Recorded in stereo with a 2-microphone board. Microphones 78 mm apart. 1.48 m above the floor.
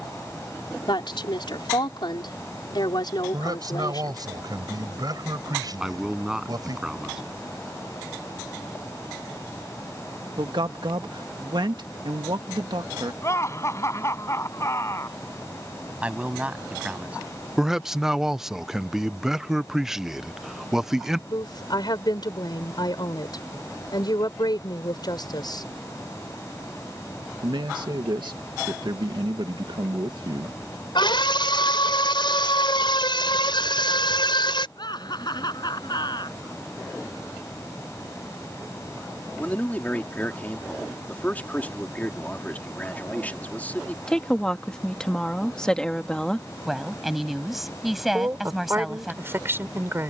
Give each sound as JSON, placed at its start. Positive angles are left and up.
{"t": 0.9, "sound": "a woman speaking", "side_deg": 90}
{"t": 3.3, "sound": "a man speaking", "side_deg": -55}
{"t": 5.8, "sound": "a man speaking", "side_deg": -5}
{"t": 10.4, "sound": "a man speaking", "side_deg": -80}
{"t": 13.2, "sound": "laughter", "side_deg": 40}
{"t": 16.0, "sound": "a man speaking", "side_deg": -15}
{"t": 17.6, "sound": "a man speaking", "side_deg": -5}
{"t": 21.3, "sound": "a woman speaking", "side_deg": 65}
{"t": 27.4, "sound": "a man speaking", "side_deg": -80}
{"t": 30.9, "sound": "a scream", "side_deg": 80}
{"t": 34.8, "sound": "laughter", "side_deg": 65}
{"t": 39.4, "sound": "a man speaking", "side_deg": 20}
{"t": 44.1, "sound": "a woman speaking", "side_deg": 10}
{"t": 46.7, "sound": "a woman speaking", "side_deg": 0}
{"t": 48.1, "sound": "a woman speaking", "side_deg": -30}